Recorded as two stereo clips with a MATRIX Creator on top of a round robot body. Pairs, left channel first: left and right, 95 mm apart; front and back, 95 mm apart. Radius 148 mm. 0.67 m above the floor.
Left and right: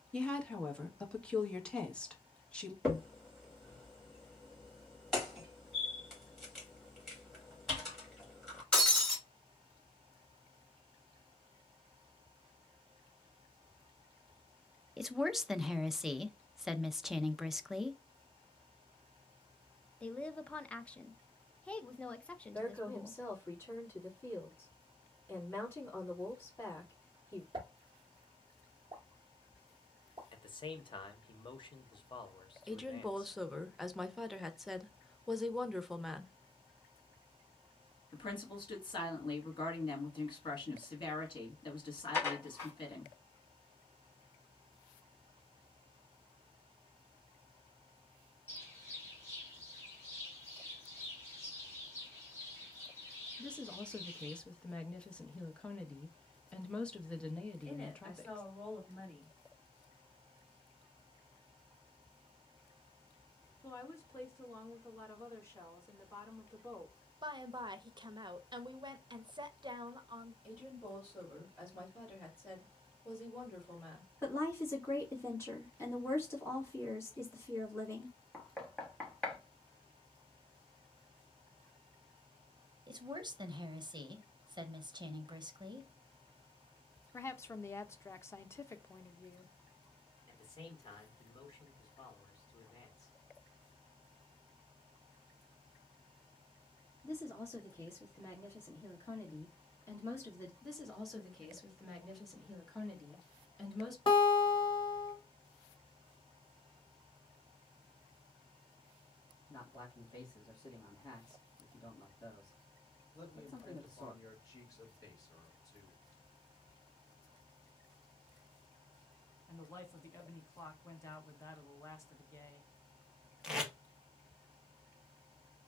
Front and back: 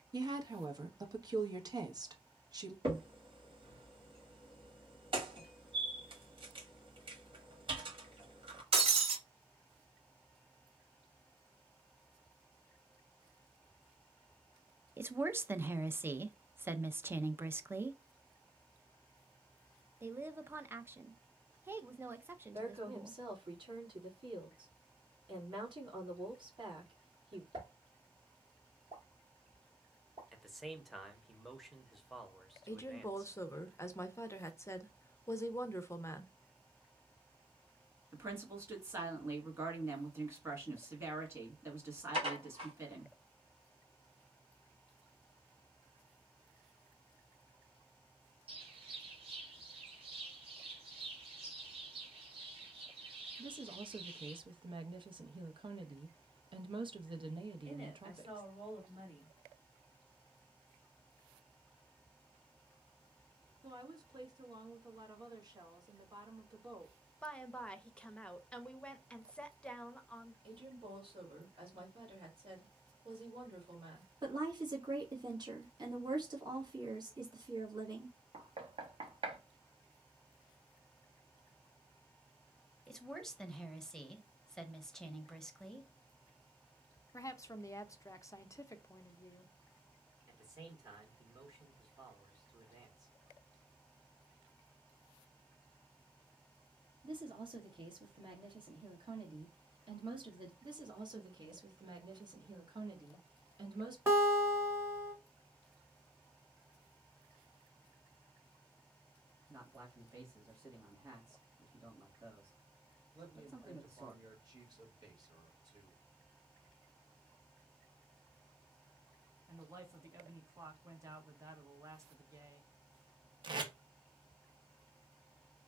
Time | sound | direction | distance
0.1 | a woman speaking | 165° left | 1.0 m
2.8 | a crack | 175° left | 1.8 m
8.7 | breaking glass | 170° left | 2.5 m
15.0 | a woman speaking | 175° right | 0.5 m
20.0 | a woman speaking | 150° left | 0.6 m
22.5 | a woman speaking | 150° left | 1.9 m
27.5 | a pop | 140° right | 0.7 m
30.3 | a man speaking | 90° left | 0.9 m
32.7 | a woman speaking | 5° right | 0.7 m
38.1 | a woman speaking | 120° left | 1.9 m
42.1 | dishes clattering | 155° left | 1.4 m
48.5 | a bird | 155° left | 1.6 m
53.4 | a woman speaking | 165° left | 0.8 m
57.6 | a woman speaking | 170° left | 2.5 m
63.6 | a woman speaking | 145° left | 1.5 m
67.2 | a woman speaking | 75° right | 0.7 m
70.4 | a woman speaking | 160° left | 2 m
74.2 | a woman speaking | 145° left | 1.4 m
78.3 | knocking | 170° left | 1.0 m
82.9 | a woman speaking | 85° right | 0.9 m
87.1 | a woman speaking | 40° left | 0.6 m
90.3 | a man speaking | 135° left | 1.4 m
97.0 | a woman speaking | 150° left | 1.5 m
100.6 | a woman speaking | 175° left | 1.5 m
104.1 | a guitar | 115° left | 1.3 m
109.5 | a man speaking | 125° left | 1.7 m
113.1 | a man speaking | 135° left | 1.8 m
119.5 | a man speaking | 135° left | 1.0 m
123.4 | tape being pulled | 175° right | 0.9 m